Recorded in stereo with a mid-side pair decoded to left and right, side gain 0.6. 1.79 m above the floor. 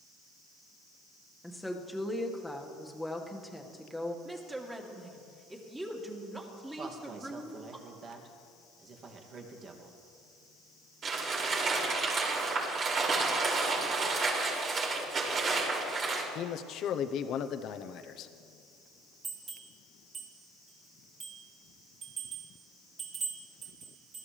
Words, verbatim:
And so Julia Cloud was well content to go. Mister Redwing, if you do not leave the room... myself when I heard that, as if I had heard the devil. He must surely be one of the dynamiters.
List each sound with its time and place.
1.4 s a woman speaking: 5° left, 1.8 m
4.2 s a woman speaking: 15° right, 3 m
6.8 s a woman speaking: 40° right, 2.5 m
11.0 s crumpling: 45° right, 6 m
16.4 s a man speaking: 55° left, 0.9 m
19.2 s a bell: 40° right, 3 m